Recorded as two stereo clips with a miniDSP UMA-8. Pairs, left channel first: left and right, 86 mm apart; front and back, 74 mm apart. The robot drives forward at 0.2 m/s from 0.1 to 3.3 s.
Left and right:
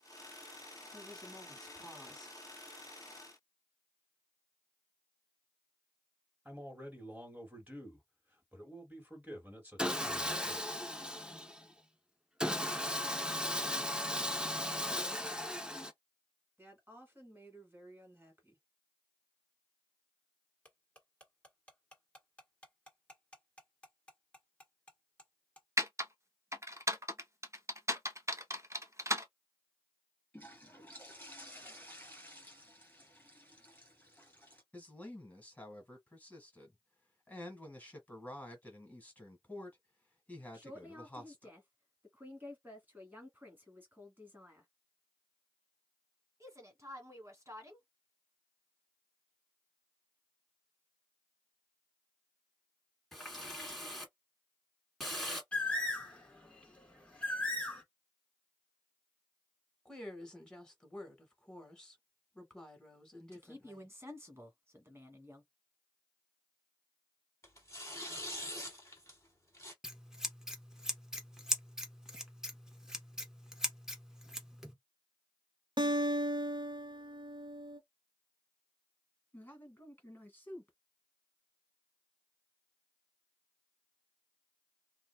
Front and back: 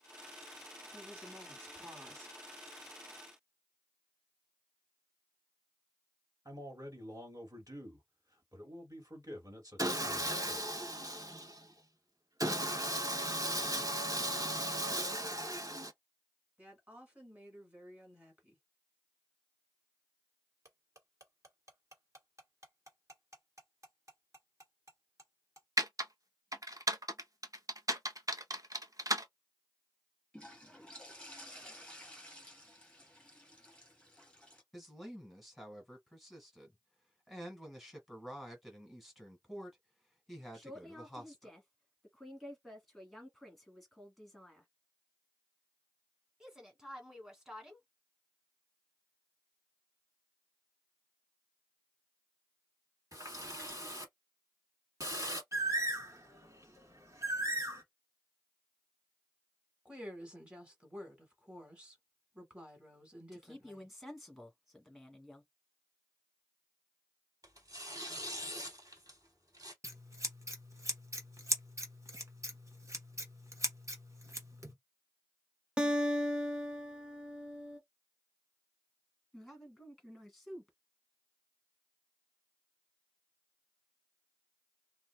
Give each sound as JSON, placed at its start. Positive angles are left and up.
{"t": 0.9, "sound": "a woman speaking", "azimuth_deg": 160, "distance_m": 1.8}
{"t": 6.5, "sound": "a man speaking", "azimuth_deg": -160, "distance_m": 1.8}
{"t": 9.8, "sound": "sawing", "azimuth_deg": -170, "distance_m": 0.5}
{"t": 16.6, "sound": "a woman speaking", "azimuth_deg": -130, "distance_m": 1.8}
{"t": 20.6, "sound": "cutlery clinking", "azimuth_deg": 160, "distance_m": 1.3}
{"t": 25.8, "sound": "typing on a keyboard", "azimuth_deg": -145, "distance_m": 0.5}
{"t": 30.3, "sound": "a toilet flushing", "azimuth_deg": 60, "distance_m": 1.6}
{"t": 34.7, "sound": "a man speaking", "azimuth_deg": 90, "distance_m": 1.4}
{"t": 40.5, "sound": "a man speaking", "azimuth_deg": -80, "distance_m": 1.3}
{"t": 46.4, "sound": "a woman speaking", "azimuth_deg": -100, "distance_m": 1.2}
{"t": 53.1, "sound": "a running tap", "azimuth_deg": 175, "distance_m": 1.3}
{"t": 55.5, "sound": "a bird", "azimuth_deg": 160, "distance_m": 1.2}
{"t": 59.9, "sound": "a woman speaking", "azimuth_deg": 140, "distance_m": 1.4}
{"t": 63.3, "sound": "a man speaking", "azimuth_deg": -90, "distance_m": 1.3}
{"t": 67.4, "sound": "tearing paper", "azimuth_deg": 145, "distance_m": 1.4}
{"t": 69.8, "sound": "scissors", "azimuth_deg": -175, "distance_m": 0.9}
{"t": 75.8, "sound": "a guitar", "azimuth_deg": -105, "distance_m": 0.6}
{"t": 79.3, "sound": "a man speaking", "azimuth_deg": 85, "distance_m": 1.7}